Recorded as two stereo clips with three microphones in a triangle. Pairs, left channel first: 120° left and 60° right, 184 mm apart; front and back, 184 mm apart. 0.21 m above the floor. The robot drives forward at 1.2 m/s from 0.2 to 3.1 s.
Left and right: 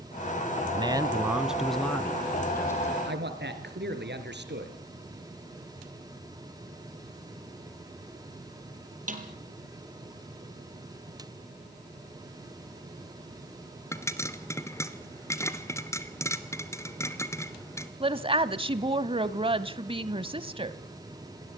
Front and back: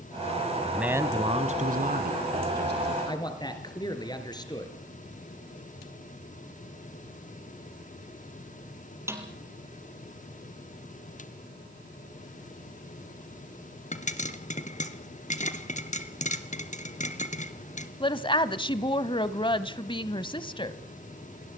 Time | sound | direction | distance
0.7 | a man speaking | 90° right | 1.1 m
3.0 | a man speaking | 65° right | 4 m
9.1 | a snare drum | 105° right | 4 m
13.9 | a pop | 45° left | 1.4 m
18.0 | a woman speaking | 35° right | 1.2 m